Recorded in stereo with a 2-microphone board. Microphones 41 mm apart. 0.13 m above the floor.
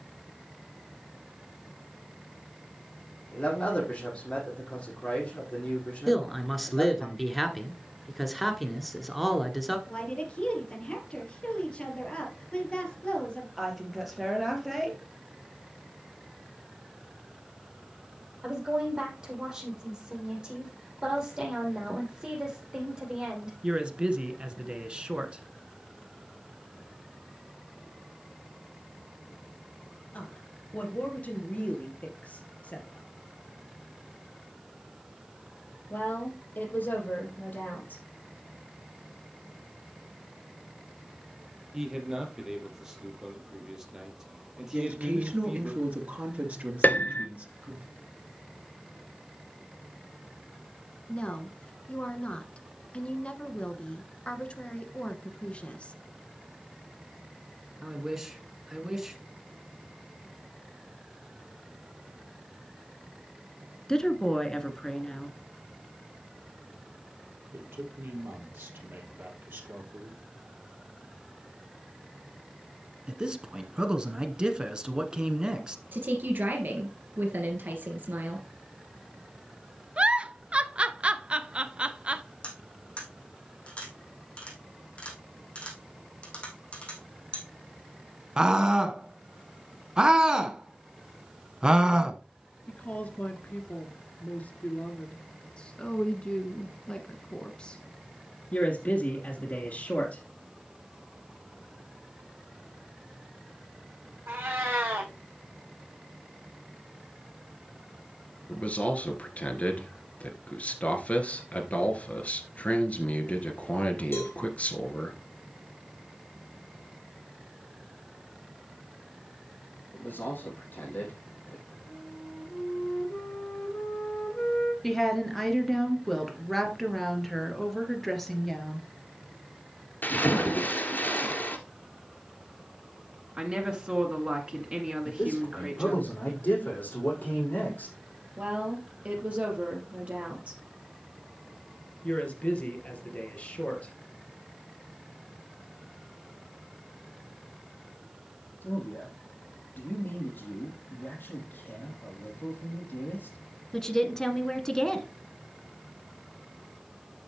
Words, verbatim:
Eleven other bishops met at the consecration of the new bishop. Still, I must live and be happy, because happiness is all I desire. Why did Achilles and Hector kill each other up with vast blows of... I think that's fair enough, eh? I was going back to Washington soon, Yetive, but I'll stay on now and see this thing to the end. You're as busy as the day is short. Ah, what Warburton really thinks, said. Well, it was over, no doubt. He had not been able to sleep on the previous night, and the occasional influence of conflicts during centuries. No, you are not, and you never will be, arbitrary or capricious. I wish, I wish... Did her boy ever pray now? It took me months to make that discovery. At this point, Ruggles and I differ as to what came next. To take you driving, with an enticing smile. Ah! Ah! Ah! He calls my people most beloved. So we do, like a corpse. You're as busy as the day is short. It was also pretended that Gustavus Adolphus transmuted a quantity of quicksilver. It was also pretended she had an eiderdown quilt wrapped around her over her dressing gown. I never saw the like in any other human creature. Ruggles and I differ as to what came next. Well, it was over, no doubt. You're as busy as the day is short. Sylvia, do you mean that you, you actually care a little for me, dearest? But you didn't tell me where to get it.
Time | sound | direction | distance
3.3 | a man speaking | 30° left (ahead or behind) | 6 m
6.1 | a man speaking | centre (ahead or behind) | 1.3 m
9.9 | a woman speaking | 30° left (ahead or behind) | 3.5 m
13.6 | a woman speaking | centre (ahead or behind) | 3.5 m
18.4 | a woman speaking | 20° right (ahead or behind) | 4.5 m
23.6 | a man speaking | 25° right (ahead or behind) | 1.2 m
30.1 | a woman speaking | 40° left (ahead or behind) | 2.5 m
35.9 | a woman speaking | 50° left (ahead or behind) | 5 m
41.7 | a man speaking | 15° right (ahead or behind) | 2.5 m
44.7 | a woman speaking | 40° right (ahead or behind) | 2 m
46.8 | a piano | 50° left (ahead or behind) | 0.6 m
51.1 | a woman speaking | 35° left (ahead or behind) | 1.2 m
57.8 | a man speaking | 15° right (ahead or behind) | 1.7 m
63.9 | a woman speaking | 15° left (ahead or behind) | 1.2 m
67.5 | a man speaking | 70° right (ahead or behind) | 3 m
73.1 | a man speaking | 20° right (ahead or behind) | 1.3 m
75.9 | a woman speaking | 55° right (ahead or behind) | 2.5 m
80.0 | a giggle | 30° right (ahead or behind) | 0.6 m
82.4 | cutlery clinking | 30° left (ahead or behind) | 3.5 m
88.4 | a scream | 20° right (ahead or behind) | 1.1 m
92.7 | a woman speaking | 40° left (ahead or behind) | 1.6 m
95.6 | a woman speaking | 25° left (ahead or behind) | 1.1 m
98.5 | a man speaking | 45° left (ahead or behind) | 1.6 m
104.3 | a cat meowing | 75° right (ahead or behind) | 2.5 m
108.5 | a man speaking | 40° left (ahead or behind) | 1.9 m
114.1 | a cowbell | 80° left | 2 m
119.9 | a man speaking | 55° left (ahead or behind) | 5 m
121.9 | a flute | 40° left (ahead or behind) | 2 m
124.8 | a woman speaking | 5° left (ahead or behind) | 2 m
130.0 | a splash | 55° left (ahead or behind) | 2 m
133.4 | a woman speaking | 25° right (ahead or behind) | 1.7 m
135.1 | a man speaking | 45° left (ahead or behind) | 5.5 m
138.4 | a woman speaking | 35° right (ahead or behind) | 3.5 m
142.0 | a man speaking | 35° left (ahead or behind) | 3 m
148.6 | a man speaking | 55° left (ahead or behind) | 5 m
153.7 | a woman speaking | 15° left (ahead or behind) | 1.4 m